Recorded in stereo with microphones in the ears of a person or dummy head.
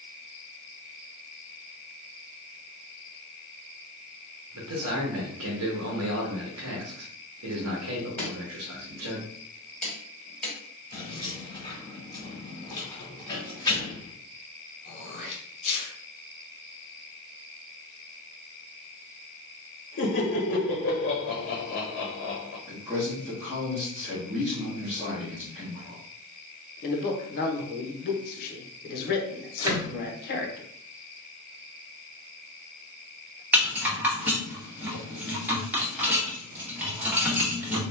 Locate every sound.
4.5 s a man speaking: 85° right, 1.0 m
8.2 s chopping: 5° left (ahead or behind), 1.8 m
10.9 s keys jangling: 20° left (ahead or behind), 1.2 m
14.8 s throat clearing: 40° left (ahead or behind), 1.8 m
20.0 s laughter: 55° left (ahead or behind), 0.9 m
22.7 s a man speaking: 10° right (ahead or behind), 1.4 m
26.8 s a man speaking: 50° left (ahead or behind), 1.0 m
29.6 s a door slam: 20° right (ahead or behind), 1.8 m
33.5 s a rattle: 5° right (ahead or behind), 1.3 m